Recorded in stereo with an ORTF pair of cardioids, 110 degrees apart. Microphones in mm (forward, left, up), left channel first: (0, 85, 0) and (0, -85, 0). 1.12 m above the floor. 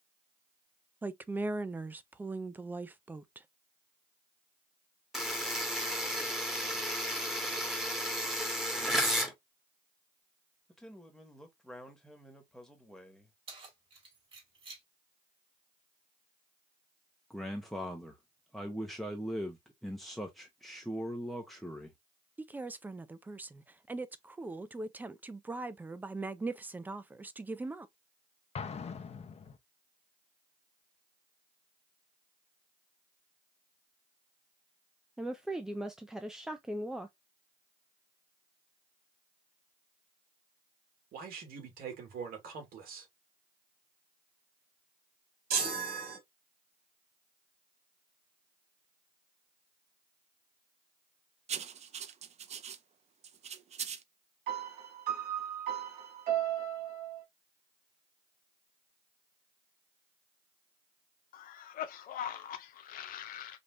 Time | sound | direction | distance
1.0 | a woman speaking | 10° right | 0.5 m
5.1 | a buzzer | straight ahead | 1.6 m
10.7 | a man speaking | 5° left | 1.6 m
13.5 | keys jangling | 35° right | 3.5 m
17.3 | a man speaking | straight ahead | 0.9 m
22.4 | a woman speaking | 10° right | 0.6 m
28.6 | an explosion | 40° left | 0.9 m
35.2 | a woman speaking | 5° right | 0.5 m
41.1 | a man speaking | 65° right | 2 m
45.5 | a chime | 70° right | 3 m
51.5 | writing | 40° right | 0.6 m
54.5 | a piano | 65° right | 3 m
61.3 | a cough | 60° left | 0.5 m